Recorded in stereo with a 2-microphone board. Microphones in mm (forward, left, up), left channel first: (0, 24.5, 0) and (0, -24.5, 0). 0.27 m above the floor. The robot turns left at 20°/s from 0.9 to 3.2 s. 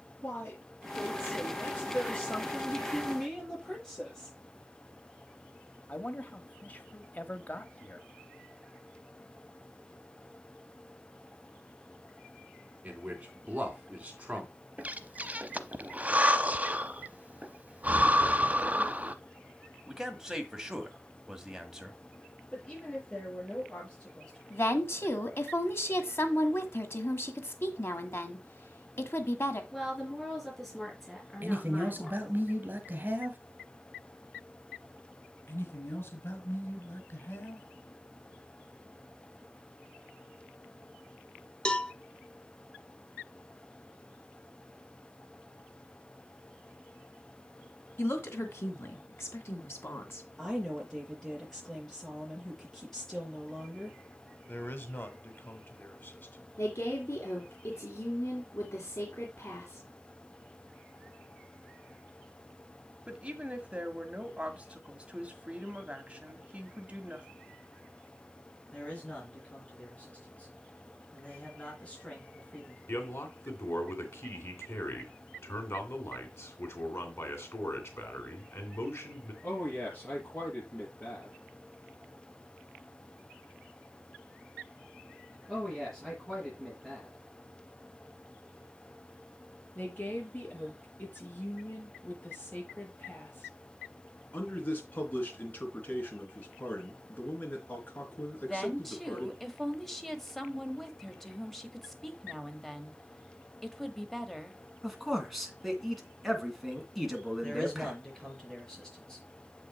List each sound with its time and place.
0.2 s a woman speaking: 60° left, 6.5 m; by 4.4 s 10° left, 6.5 m
5.9 s a man speaking: 35° left (ahead or behind), 1.1 m
12.8 s a man speaking: 30° right (ahead or behind), 3.5 m
14.8 s breathing: 35° right (ahead or behind), 0.7 m
19.9 s a man speaking: 10° right (ahead or behind), 1.8 m
22.5 s a woman speaking: 15° left (ahead or behind), 5 m
24.5 s a woman speaking: 55° left (ahead or behind), 1.6 m
29.7 s a woman speaking: centre (ahead or behind), 3.5 m
31.4 s a man speaking: 45° right (ahead or behind), 2 m
35.5 s a man speaking: 60° left (ahead or behind), 2.5 m
41.6 s a cowbell: 20° left (ahead or behind), 0.6 m
48.0 s a woman speaking: 60° left (ahead or behind), 2.5 m
50.4 s a woman speaking: 5° left (ahead or behind), 5 m
54.5 s a man speaking: 45° left (ahead or behind), 1.7 m
56.6 s a woman speaking: 65° left (ahead or behind), 3 m
63.1 s a woman speaking: 25° right (ahead or behind), 1.8 m
68.7 s a man speaking: 25° left (ahead or behind), 3.5 m
72.9 s a man speaking: 60° left (ahead or behind), 2.5 m
79.4 s a man speaking: 35° left (ahead or behind), 6 m
85.5 s a man speaking: 5° left (ahead or behind), 5 m
89.8 s a woman speaking: 40° left (ahead or behind), 4.5 m
94.3 s a man speaking: 35° left (ahead or behind), 3 m
98.4 s a woman speaking: centre (ahead or behind), 1.2 m
104.8 s a man speaking: 5° right (ahead or behind), 2.5 m
107.4 s a man speaking: 10° left (ahead or behind), 5 m